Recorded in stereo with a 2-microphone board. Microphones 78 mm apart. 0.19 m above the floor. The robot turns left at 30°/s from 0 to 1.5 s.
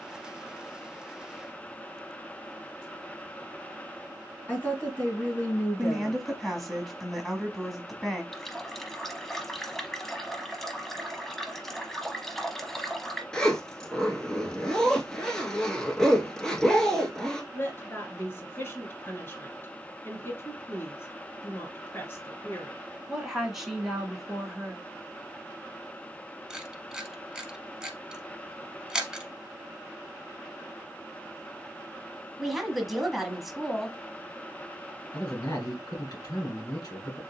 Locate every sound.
4.5 s a woman speaking: 25° left (ahead or behind), 1.6 m
5.8 s a woman speaking: centre (ahead or behind), 1.0 m
8.3 s a running tap: 5° left (ahead or behind), 0.8 m
13.3 s a zipper: 5° left (ahead or behind), 1.3 m
17.5 s a woman speaking: 35° left (ahead or behind), 2.5 m
23.1 s a woman speaking: 5° right (ahead or behind), 1.6 m
26.5 s a camera shutter: 10° right (ahead or behind), 0.7 m
32.4 s a woman speaking: centre (ahead or behind), 1.1 m
35.1 s a man speaking: 70° left (ahead or behind), 2.5 m